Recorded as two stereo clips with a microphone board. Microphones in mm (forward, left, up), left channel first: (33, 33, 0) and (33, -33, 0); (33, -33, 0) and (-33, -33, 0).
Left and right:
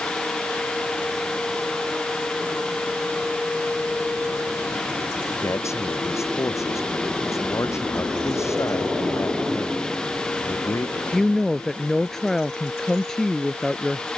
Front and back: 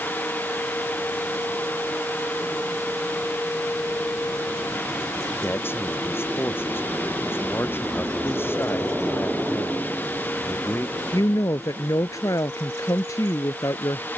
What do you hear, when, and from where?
5.4 s a man speaking: 50° left
11.1 s a woman speaking: 10° left